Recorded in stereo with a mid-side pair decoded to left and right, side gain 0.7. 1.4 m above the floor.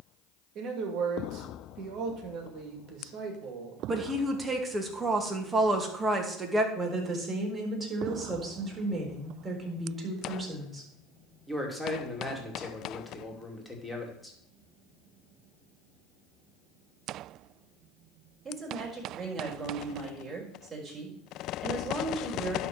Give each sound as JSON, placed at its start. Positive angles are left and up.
{"t": 0.6, "sound": "a man speaking", "azimuth_deg": -55, "distance_m": 2.5}
{"t": 3.9, "sound": "a woman speaking", "azimuth_deg": -20, "distance_m": 2.0}
{"t": 6.8, "sound": "a woman speaking", "azimuth_deg": -20, "distance_m": 4.0}
{"t": 11.5, "sound": "a man speaking", "azimuth_deg": 5, "distance_m": 2.5}
{"t": 18.4, "sound": "a woman speaking", "azimuth_deg": -25, "distance_m": 4.5}